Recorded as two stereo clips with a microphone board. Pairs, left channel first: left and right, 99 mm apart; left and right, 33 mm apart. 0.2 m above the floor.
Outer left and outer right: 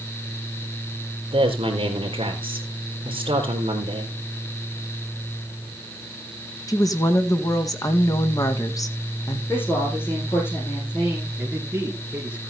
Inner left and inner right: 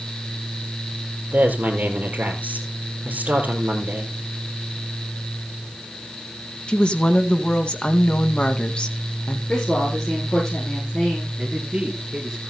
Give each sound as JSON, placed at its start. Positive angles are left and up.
{"t": 1.3, "sound": "a woman speaking", "side_deg": -60, "distance_m": 4.0}
{"t": 6.7, "sound": "a woman speaking", "side_deg": 35, "distance_m": 1.6}
{"t": 9.5, "sound": "a woman speaking", "side_deg": 25, "distance_m": 8.0}
{"t": 11.4, "sound": "a man speaking", "side_deg": -20, "distance_m": 3.0}